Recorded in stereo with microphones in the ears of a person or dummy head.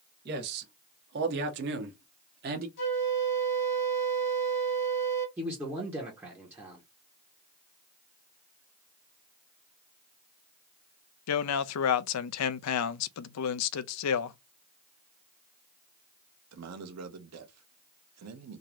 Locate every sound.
0.2 s a man speaking: 55° right (ahead or behind), 1.8 m; by 2.7 s 45° right (ahead or behind), 0.9 m
2.8 s a flute: 65° left (ahead or behind), 2 m
5.4 s a man speaking: 10° right (ahead or behind), 1.3 m
11.3 s a man speaking: 85° left, 0.5 m
16.5 s a man speaking: 85° right, 1.1 m